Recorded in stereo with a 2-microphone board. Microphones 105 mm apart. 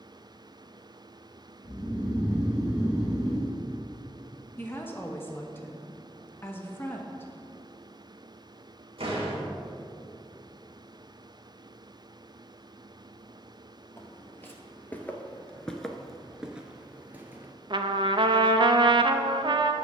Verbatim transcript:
He has always liked him, as a friend.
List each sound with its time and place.
1.6 s snoring: 10° right (ahead or behind), 2.5 m
4.6 s a woman speaking: 20° left (ahead or behind), 1.2 m
9.0 s a door slam: 60° right (ahead or behind), 2.5 m
14.0 s footsteps: 25° left (ahead or behind), 1.5 m; by 17.5 s 20° right (ahead or behind), 1.2 m
17.7 s a trumpet: 50° right (ahead or behind), 0.5 m